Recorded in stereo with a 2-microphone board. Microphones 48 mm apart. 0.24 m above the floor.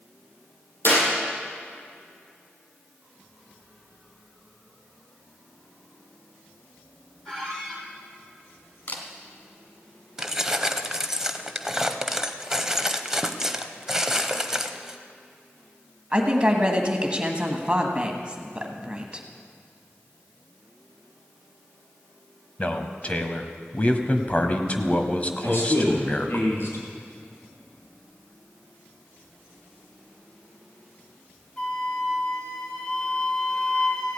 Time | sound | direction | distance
0.8 | a clap | 60° left (ahead or behind) | 6 m
7.2 | a squeak | 15° left (ahead or behind) | 5 m
8.9 | a camera shutter | 45° left (ahead or behind) | 1.9 m
10.2 | keys jangling | 10° right (ahead or behind) | 0.8 m
16.1 | a woman speaking | 25° right (ahead or behind) | 1.4 m
22.6 | a man speaking | 35° left (ahead or behind) | 1.1 m
25.4 | a man speaking | 65° left (ahead or behind) | 6 m
31.6 | a flute | 20° left (ahead or behind) | 1.9 m